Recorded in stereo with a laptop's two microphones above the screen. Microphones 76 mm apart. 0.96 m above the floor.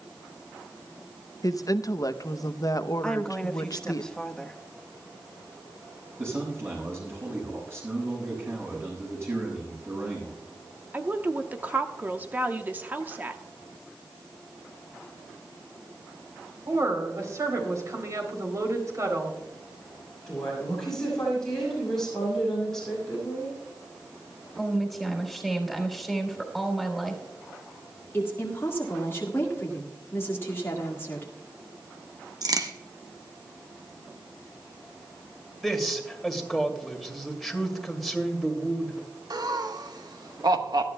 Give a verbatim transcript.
His intellect was of that order. I am going a few steps the... farther. The sunflowers and hollyhocks no longer cowered under the tyranny of the rain. I wonder what the Kopp girls value this house at. Or a servant was coming up with a loaded scuttle. Do I look as if I did? He responded unexpectedly. Oh, Mitzi, I'm ashamed. I'm ashamed for all my life. It's impossible. I should wait for you, Missus Touchette answered. This, as God lives, is the truth concerning the wound.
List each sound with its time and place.
1.4 s a woman speaking: 50° left (ahead or behind), 0.7 m
3.0 s a woman speaking: 10° left (ahead or behind), 1.1 m
6.2 s a man speaking: 35° right (ahead or behind), 6.5 m
10.9 s a woman speaking: 25° right (ahead or behind), 0.8 m
16.7 s a woman speaking: 45° right (ahead or behind), 3.5 m
20.3 s a woman speaking: 5° left (ahead or behind), 7 m
24.6 s a woman speaking: centre (ahead or behind), 3.5 m
28.1 s a woman speaking: 30° left (ahead or behind), 1.8 m
32.4 s a crack: 55° right (ahead or behind), 1.2 m
35.6 s a man speaking: centre (ahead or behind), 2 m
39.3 s laughter: 60° right (ahead or behind), 1.2 m